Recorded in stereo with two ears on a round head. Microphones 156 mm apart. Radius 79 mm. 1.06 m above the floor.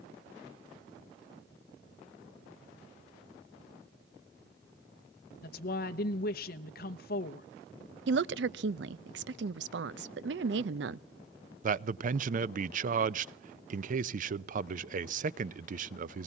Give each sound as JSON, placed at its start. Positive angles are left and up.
{"t": 5.4, "sound": "a woman speaking", "side_deg": 55, "distance_m": 1.1}
{"t": 8.1, "sound": "a woman speaking", "side_deg": -65, "distance_m": 0.6}
{"t": 11.6, "sound": "a man speaking", "side_deg": -50, "distance_m": 0.6}